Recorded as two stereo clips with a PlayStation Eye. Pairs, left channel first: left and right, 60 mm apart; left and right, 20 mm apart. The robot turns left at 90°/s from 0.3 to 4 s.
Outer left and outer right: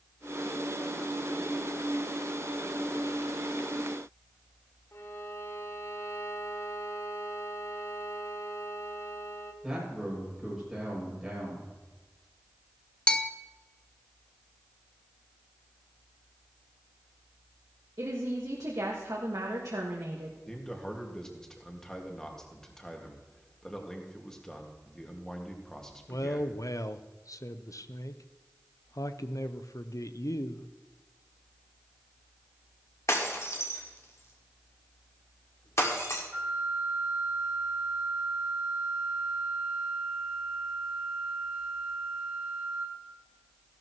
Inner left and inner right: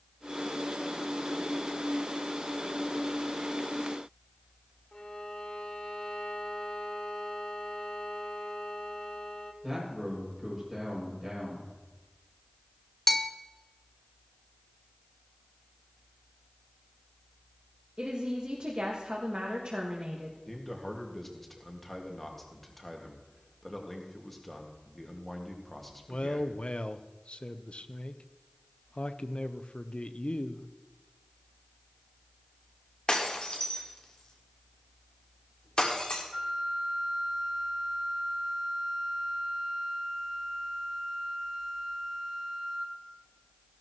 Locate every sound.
4.9 s a violin: 45° left (ahead or behind), 0.9 m
9.6 s a man speaking: 10° right (ahead or behind), 7 m
13.1 s a bell: 15° left (ahead or behind), 0.6 m
18.0 s a woman speaking: 80° right, 1.6 m
20.5 s a man speaking: 10° left (ahead or behind), 1.8 m
26.1 s a man speaking: 65° left (ahead or behind), 0.6 m
33.1 s breaking glass: 50° left (ahead or behind), 1.8 m
36.3 s a flute: 25° right (ahead or behind), 1.6 m